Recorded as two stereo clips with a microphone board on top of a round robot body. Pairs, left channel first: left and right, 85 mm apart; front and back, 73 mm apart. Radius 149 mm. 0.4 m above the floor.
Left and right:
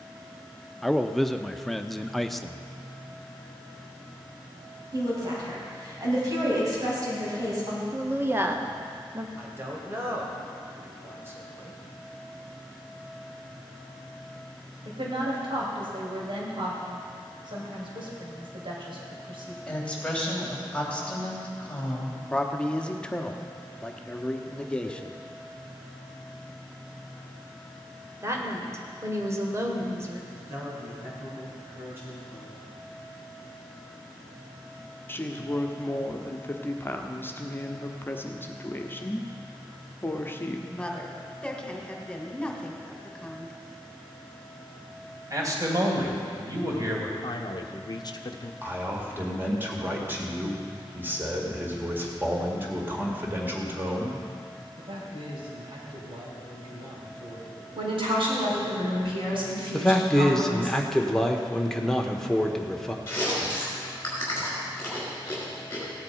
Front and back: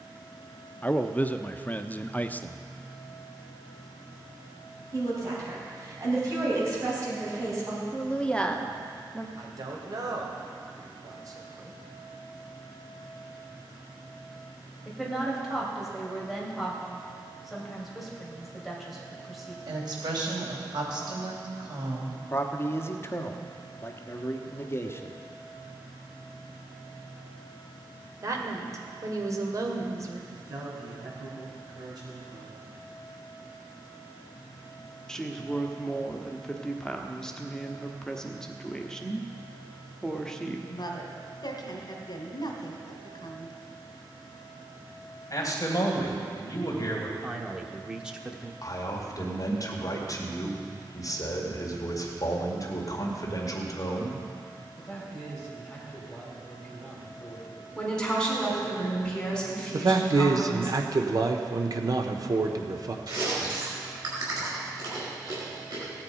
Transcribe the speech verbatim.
I will visit my friends in Iceland. He looked at her, and the fury expressed in her face a Hallelujah. No. I don't know, he replied simply. They could not have talked as they were then talking, sometimes whispering as the Duchess could perceive. An expression of obstinate calm. Property is eternal, like every negation. That night, when he was alone in his room, felt the equable encouragement. She's worth more than fifty pounds to me in her present situation, or she... Mother, there can have been nothing of the kind. Ask him only. You will hear what... Finally, he reached for the... I often meant to write to you, he said, his voice falling to a confidential tone. The fact is, an active life one cannot afford. When Natasha left the room, Pierre's confused... The fact is, in active life one cannot afford to refine.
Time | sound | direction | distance
0.8 | a man speaking | 5° left | 0.8 m
4.9 | a woman speaking | 135° right | 4.5 m
7.9 | a woman speaking | 65° right | 1.4 m
9.4 | a man speaking | 150° right | 2.5 m
14.8 | a woman speaking | 90° right | 3 m
19.7 | a woman speaking | 165° left | 3 m
22.3 | a man speaking | 20° left | 1.2 m
28.2 | a woman speaking | 145° right | 2 m
30.3 | a man speaking | 155° right | 5 m
35.1 | a woman speaking | 75° left | 1.4 m
40.7 | a woman speaking | 10° left | 1.8 m
45.3 | a man speaking | 40° right | 2.5 m
47.2 | a man speaking | 105° left | 1.1 m
48.6 | a man speaking | 30° right | 2 m
54.8 | a man speaking | 85° right | 3.5 m
57.8 | a woman speaking | 80° right | 4 m
59.7 | a man speaking | 175° left | 1.2 m
63.1 | chewing | 155° left | 4.5 m